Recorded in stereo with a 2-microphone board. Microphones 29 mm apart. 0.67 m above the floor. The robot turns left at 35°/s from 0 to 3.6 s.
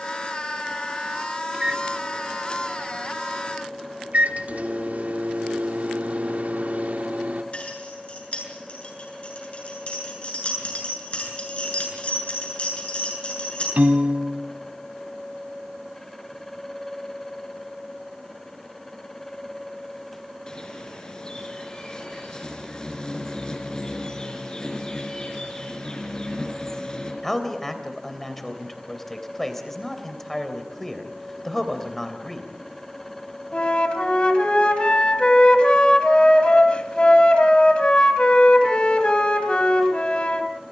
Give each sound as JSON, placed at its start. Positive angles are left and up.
{"t": 1.5, "sound": "a microwave", "azimuth_deg": -30, "distance_m": 1.6}
{"t": 7.5, "sound": "keys jangling", "side_deg": 40, "distance_m": 7.5}
{"t": 13.8, "sound": "a piano", "side_deg": -50, "distance_m": 1.7}
{"t": 20.5, "sound": "a bird", "side_deg": 25, "distance_m": 4.5}
{"t": 27.2, "sound": "a man speaking", "side_deg": 10, "distance_m": 3.0}
{"t": 33.5, "sound": "a flute", "side_deg": 40, "distance_m": 2.0}